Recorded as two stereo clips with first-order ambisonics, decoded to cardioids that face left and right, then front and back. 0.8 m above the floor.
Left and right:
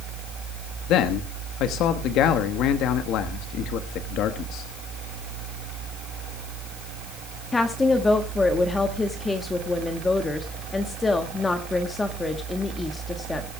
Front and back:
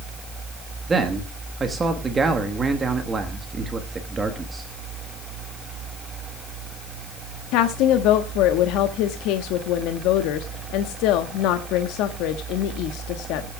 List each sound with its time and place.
0.9 s a man speaking: 110° left, 1.2 m
7.5 s a woman speaking: 10° left, 1.2 m